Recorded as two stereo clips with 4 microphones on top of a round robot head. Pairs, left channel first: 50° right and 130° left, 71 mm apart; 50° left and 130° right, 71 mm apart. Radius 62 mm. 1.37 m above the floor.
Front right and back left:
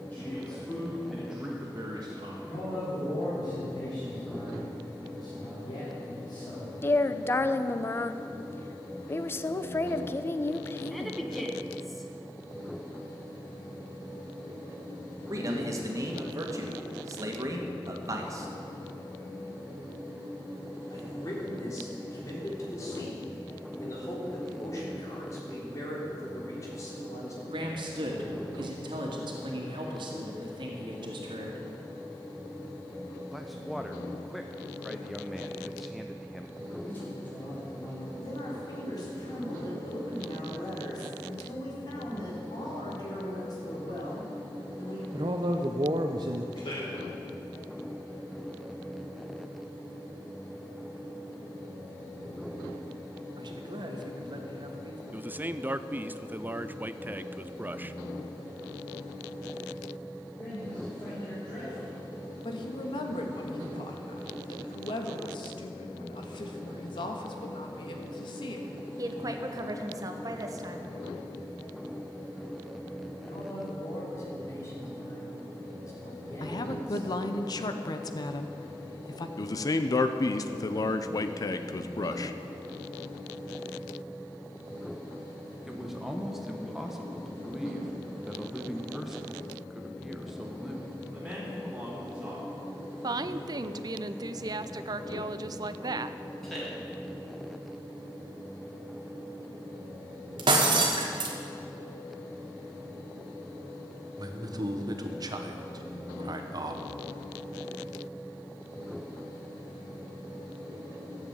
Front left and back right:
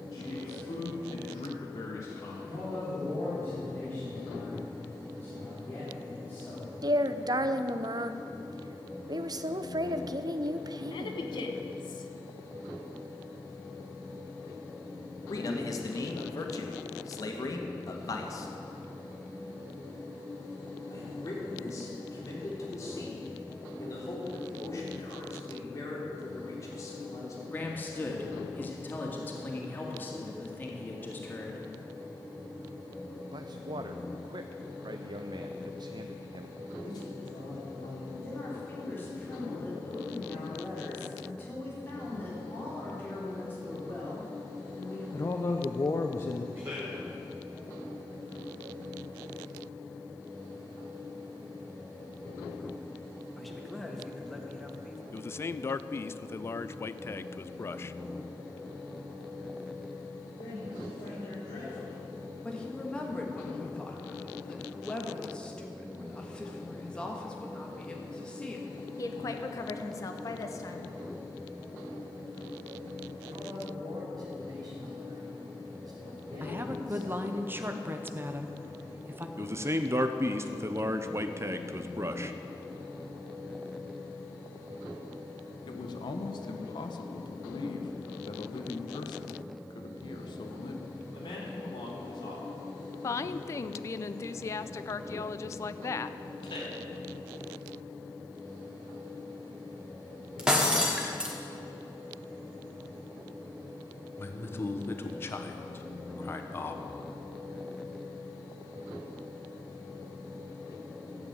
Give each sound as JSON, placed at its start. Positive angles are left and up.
{"t": 0.1, "sound": "a man speaking", "azimuth_deg": 20, "distance_m": 2.5}
{"t": 2.4, "sound": "a man speaking", "azimuth_deg": -15, "distance_m": 4.5}
{"t": 6.8, "sound": "a woman speaking", "azimuth_deg": -105, "distance_m": 0.7}
{"t": 10.9, "sound": "a woman speaking", "azimuth_deg": 40, "distance_m": 1.3}
{"t": 15.3, "sound": "a man speaking", "azimuth_deg": 85, "distance_m": 1.8}
{"t": 20.9, "sound": "a man speaking", "azimuth_deg": 0, "distance_m": 3.5}
{"t": 27.5, "sound": "a man speaking", "azimuth_deg": 115, "distance_m": 1.7}
{"t": 33.3, "sound": "a man speaking", "azimuth_deg": -140, "distance_m": 0.5}
{"t": 36.8, "sound": "a man speaking", "azimuth_deg": 20, "distance_m": 4.5}
{"t": 38.2, "sound": "a woman speaking", "azimuth_deg": -15, "distance_m": 4.0}
{"t": 45.1, "sound": "a man speaking", "azimuth_deg": 100, "distance_m": 0.7}
{"t": 46.5, "sound": "a man speaking", "azimuth_deg": -70, "distance_m": 4.0}
{"t": 53.4, "sound": "a man speaking", "azimuth_deg": 140, "distance_m": 1.5}
{"t": 55.1, "sound": "a man speaking", "azimuth_deg": 80, "distance_m": 0.5}
{"t": 60.4, "sound": "a man speaking", "azimuth_deg": 20, "distance_m": 5.5}
{"t": 62.5, "sound": "a woman speaking", "azimuth_deg": -30, "distance_m": 1.5}
{"t": 69.0, "sound": "a woman speaking", "azimuth_deg": 90, "distance_m": 1.2}
{"t": 73.2, "sound": "a man speaking", "azimuth_deg": -95, "distance_m": 4.5}
{"t": 76.4, "sound": "a woman speaking", "azimuth_deg": -70, "distance_m": 1.0}
{"t": 79.4, "sound": "a man speaking", "azimuth_deg": -80, "distance_m": 0.7}
{"t": 85.7, "sound": "a man speaking", "azimuth_deg": 45, "distance_m": 1.3}
{"t": 91.1, "sound": "a man speaking", "azimuth_deg": 55, "distance_m": 4.0}
{"t": 93.0, "sound": "a woman speaking", "azimuth_deg": 100, "distance_m": 0.5}
{"t": 96.4, "sound": "a man speaking", "azimuth_deg": 40, "distance_m": 4.0}
{"t": 100.4, "sound": "breaking glass", "azimuth_deg": 150, "distance_m": 1.3}
{"t": 104.2, "sound": "a man speaking", "azimuth_deg": 105, "distance_m": 1.2}